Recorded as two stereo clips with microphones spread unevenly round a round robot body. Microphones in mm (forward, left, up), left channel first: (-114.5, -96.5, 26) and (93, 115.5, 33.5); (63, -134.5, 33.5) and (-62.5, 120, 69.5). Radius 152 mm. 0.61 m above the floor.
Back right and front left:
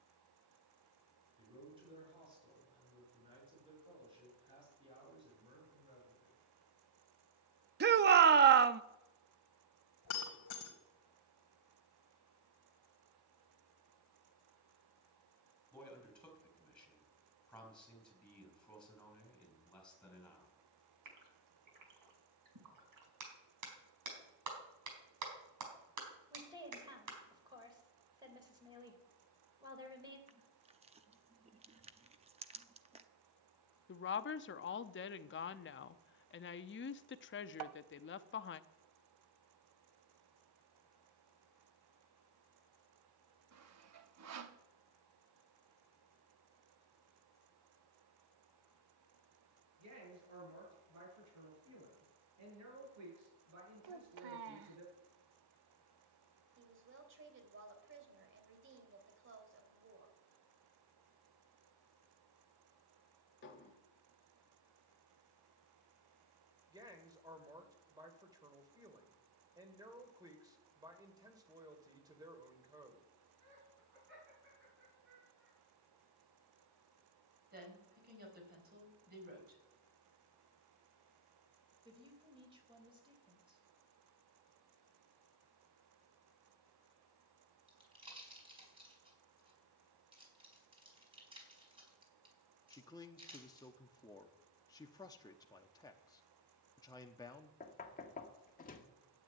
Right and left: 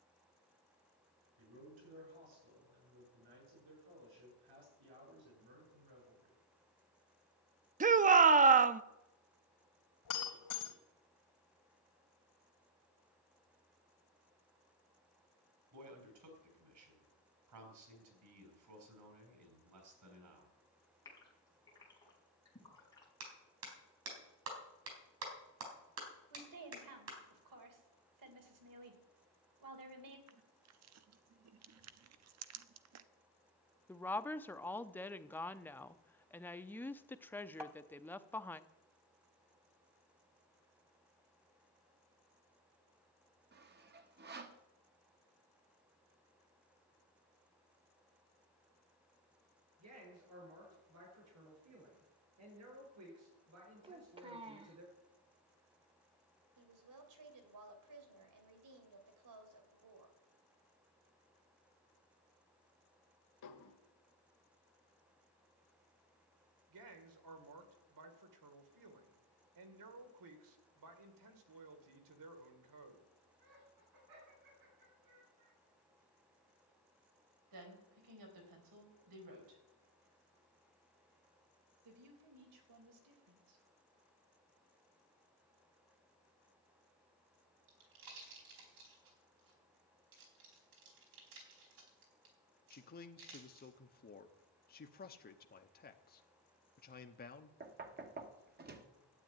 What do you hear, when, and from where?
1.4 s a man speaking: 120° left, 9 m
7.8 s a shout: 65° left, 0.6 m
10.1 s breaking glass: 90° right, 2.5 m
15.7 s a man speaking: 140° left, 5 m
21.1 s a gasp: 15° left, 4.5 m
23.2 s a clap: 75° left, 4 m
26.3 s a woman speaking: 120° left, 3 m
30.3 s crushing: 110° left, 0.7 m
33.9 s a woman speaking: 135° right, 0.7 m
37.6 s tapping: 35° left, 0.8 m
43.5 s sawing: 60° left, 1.0 m
49.8 s a man speaking: 80° left, 9 m
53.8 s a child speaking: 45° left, 1.2 m
56.6 s a woman speaking: 95° left, 2.5 m
63.4 s dishes clattering: 80° right, 1.8 m
66.7 s a man speaking: 125° left, 2 m
73.4 s laughter: 100° left, 7.5 m
77.5 s a woman speaking: 105° left, 4 m
81.8 s a woman speaking: 120° left, 3.5 m
87.7 s a pop: 120° left, 5 m
92.7 s a man speaking: 65° right, 0.9 m
97.6 s knocking: 170° left, 1.3 m